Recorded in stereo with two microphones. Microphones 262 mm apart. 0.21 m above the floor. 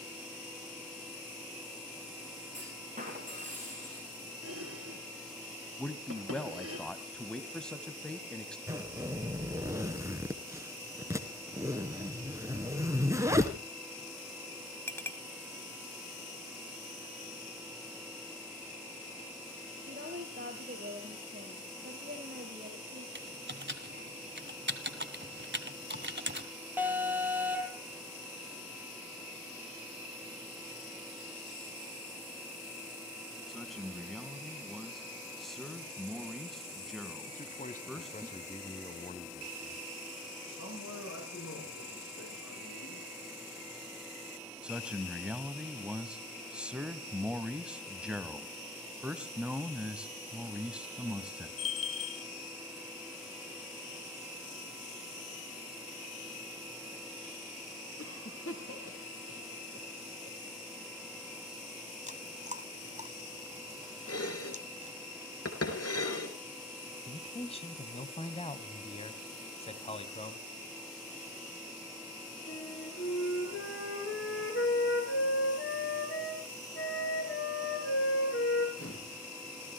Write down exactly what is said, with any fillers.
Would it be well, I thought, to wait for such a fate and extend? He'd always bow to the will of his king. Let's get an idea of it. Such in reality was Sir Maurice Gerald. Your twenty-first century gave me a warning gesture. Somewhere I can know. Such in reality was Sir Maurice Gerald, first known as Maurice the Mustache. Patient and you'll find out, dear, said Polychrome.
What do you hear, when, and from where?
2.5 s a clunk: 30° right (ahead or behind), 7 m
4.4 s dishes clattering: 65° right (ahead or behind), 3 m
5.8 s a man speaking: 5° left (ahead or behind), 1.0 m
8.7 s a zipper: 10° right (ahead or behind), 1.4 m
14.9 s a clink: 10° left (ahead or behind), 0.8 m
19.9 s a woman speaking: 35° right (ahead or behind), 4.5 m
23.1 s typing on a keyboard: 45° right (ahead or behind), 1.4 m
26.8 s an alarm: 5° right (ahead or behind), 4 m
33.5 s a man speaking: centre (ahead or behind), 2 m
37.3 s a man speaking: 30° left (ahead or behind), 1.2 m
40.5 s a man speaking: 80° left, 10 m
44.6 s a man speaking: 5° right (ahead or behind), 1.1 m
51.6 s a bell: 65° left (ahead or behind), 0.7 m
58.0 s a cough: 60° left (ahead or behind), 3.5 m
62.1 s chewing: 25° right (ahead or behind), 1.4 m
64.1 s dishes clattering: 65° left (ahead or behind), 2.5 m
67.1 s a man speaking: 25° left (ahead or behind), 1.2 m
72.5 s a flute: 55° left (ahead or behind), 5 m
78.8 s a camera shutter: 65° left (ahead or behind), 9 m